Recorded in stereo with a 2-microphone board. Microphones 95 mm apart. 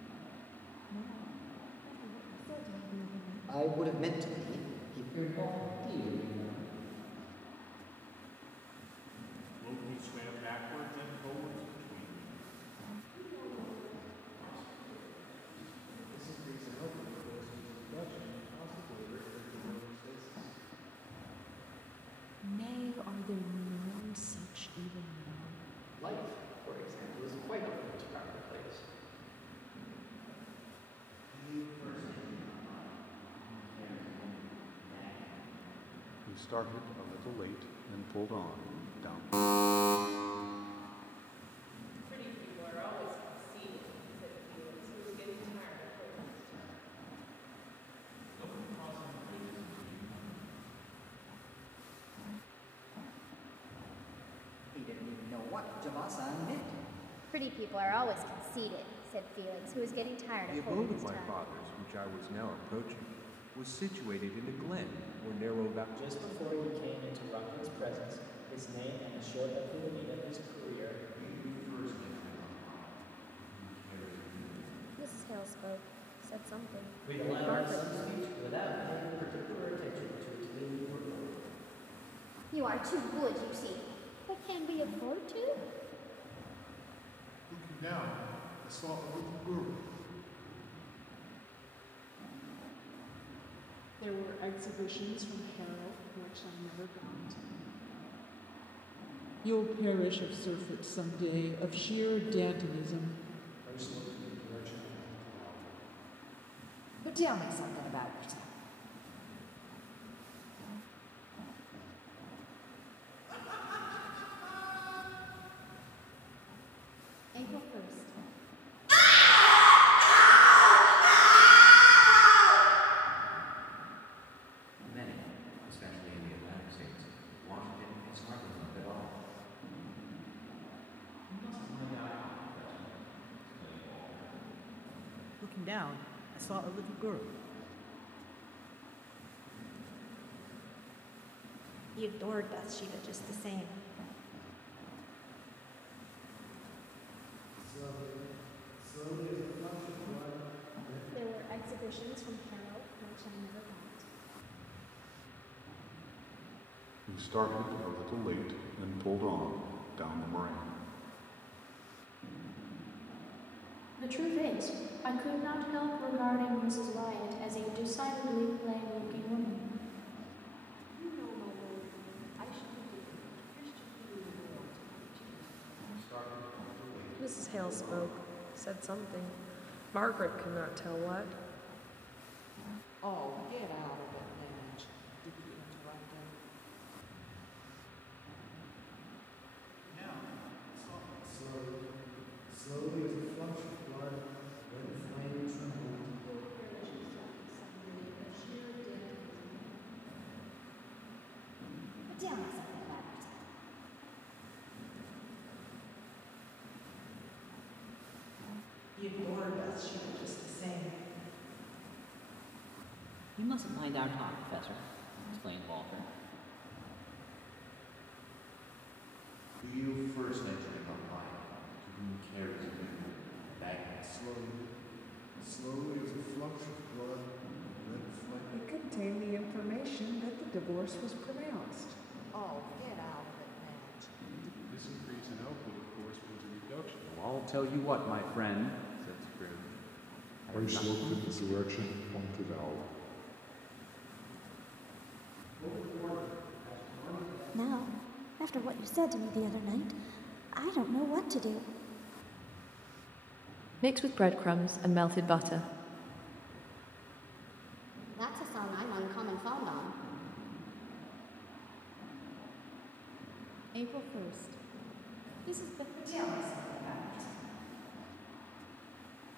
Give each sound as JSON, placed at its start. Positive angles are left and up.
{"t": 0.9, "sound": "a woman speaking", "side_deg": 70, "distance_m": 1.0}
{"t": 3.5, "sound": "a man speaking", "side_deg": -5, "distance_m": 1.8}
{"t": 5.1, "sound": "a man speaking", "side_deg": 60, "distance_m": 3.0}
{"t": 9.6, "sound": "a man speaking", "side_deg": 30, "distance_m": 2.5}
{"t": 13.1, "sound": "a woman speaking", "side_deg": 85, "distance_m": 4.5}
{"t": 16.1, "sound": "a man speaking", "side_deg": 40, "distance_m": 2.0}
{"t": 22.4, "sound": "a woman speaking", "side_deg": -10, "distance_m": 0.7}
{"t": 26.0, "sound": "a man speaking", "side_deg": 45, "distance_m": 3.0}
{"t": 31.3, "sound": "a man speaking", "side_deg": 50, "distance_m": 6.5}
{"t": 36.3, "sound": "a man speaking", "side_deg": 50, "distance_m": 0.7}
{"t": 39.3, "sound": "a buzzer", "side_deg": 30, "distance_m": 1.5}
{"t": 42.1, "sound": "a woman speaking", "side_deg": 35, "distance_m": 4.5}
{"t": 48.2, "sound": "a man speaking", "side_deg": 50, "distance_m": 6.0}
{"t": 54.7, "sound": "a man speaking", "side_deg": 30, "distance_m": 3.0}
{"t": 57.3, "sound": "a woman speaking", "side_deg": -30, "distance_m": 0.7}
{"t": 60.5, "sound": "a man speaking", "side_deg": -30, "distance_m": 1.1}
{"t": 66.0, "sound": "a man speaking", "side_deg": -45, "distance_m": 2.0}
{"t": 71.2, "sound": "a man speaking", "side_deg": 80, "distance_m": 6.0}
{"t": 75.0, "sound": "a woman speaking", "side_deg": -45, "distance_m": 0.6}
{"t": 77.1, "sound": "a man speaking", "side_deg": 80, "distance_m": 4.5}
{"t": 82.5, "sound": "a woman speaking", "side_deg": -35, "distance_m": 0.9}
{"t": 84.3, "sound": "a woman speaking", "side_deg": 75, "distance_m": 0.8}
{"t": 87.5, "sound": "a man speaking", "side_deg": 45, "distance_m": 2.5}
{"t": 94.0, "sound": "a woman speaking", "side_deg": 55, "distance_m": 1.3}
{"t": 99.4, "sound": "a woman speaking", "side_deg": 70, "distance_m": 1.0}
{"t": 103.7, "sound": "a man speaking", "side_deg": 30, "distance_m": 4.5}
{"t": 107.0, "sound": "a woman speaking", "side_deg": 55, "distance_m": 1.0}
{"t": 113.3, "sound": "laughter", "side_deg": 40, "distance_m": 4.5}
{"t": 117.3, "sound": "a woman speaking", "side_deg": 45, "distance_m": 1.5}
{"t": 118.9, "sound": "a scream", "side_deg": 80, "distance_m": 4.0}
{"t": 124.9, "sound": "a man speaking", "side_deg": 20, "distance_m": 4.5}
{"t": 131.3, "sound": "a man speaking", "side_deg": 60, "distance_m": 3.5}
{"t": 135.4, "sound": "a man speaking", "side_deg": -20, "distance_m": 0.6}
{"t": 142.0, "sound": "a woman speaking", "side_deg": 5, "distance_m": 1.3}
{"t": 147.5, "sound": "a man speaking", "side_deg": 45, "distance_m": 3.5}
{"t": 151.1, "sound": "a woman speaking", "side_deg": -30, "distance_m": 0.9}
{"t": 157.1, "sound": "a man speaking", "side_deg": -55, "distance_m": 1.2}
{"t": 164.0, "sound": "a woman speaking", "side_deg": 25, "distance_m": 3.0}
{"t": 170.9, "sound": "a woman speaking", "side_deg": -10, "distance_m": 2.5}
{"t": 175.9, "sound": "a man speaking", "side_deg": 75, "distance_m": 5.0}
{"t": 177.2, "sound": "a woman speaking", "side_deg": -5, "distance_m": 0.8}
{"t": 183.0, "sound": "a woman speaking", "side_deg": 85, "distance_m": 0.9}
{"t": 189.7, "sound": "a man speaking", "side_deg": 20, "distance_m": 3.5}
{"t": 191.2, "sound": "a man speaking", "side_deg": 70, "distance_m": 5.5}
{"t": 196.2, "sound": "a woman speaking", "side_deg": 40, "distance_m": 3.5}
{"t": 202.1, "sound": "a woman speaking", "side_deg": -75, "distance_m": 1.4}
{"t": 209.0, "sound": "a woman speaking", "side_deg": 65, "distance_m": 6.0}
{"t": 213.4, "sound": "a man speaking", "side_deg": -75, "distance_m": 1.4}
{"t": 219.6, "sound": "a man speaking", "side_deg": 85, "distance_m": 3.0}
{"t": 223.9, "sound": "a man speaking", "side_deg": 60, "distance_m": 2.0}
{"t": 228.5, "sound": "a woman speaking", "side_deg": 5, "distance_m": 1.1}
{"t": 232.3, "sound": "a woman speaking", "side_deg": 35, "distance_m": 1.1}
{"t": 234.7, "sound": "a man speaking", "side_deg": 15, "distance_m": 1.2}
{"t": 237.1, "sound": "a man speaking", "side_deg": 35, "distance_m": 0.7}
{"t": 240.5, "sound": "a man speaking", "side_deg": 30, "distance_m": 1.1}
{"t": 245.6, "sound": "a man speaking", "side_deg": 25, "distance_m": 6.5}
{"t": 247.5, "sound": "a woman speaking", "side_deg": -40, "distance_m": 0.7}
{"t": 253.8, "sound": "a woman speaking", "side_deg": -15, "distance_m": 0.5}
{"t": 258.2, "sound": "a woman speaking", "side_deg": -50, "distance_m": 1.1}
{"t": 263.7, "sound": "a woman speaking", "side_deg": -65, "distance_m": 0.9}
{"t": 265.9, "sound": "a woman speaking", "side_deg": 80, "distance_m": 6.0}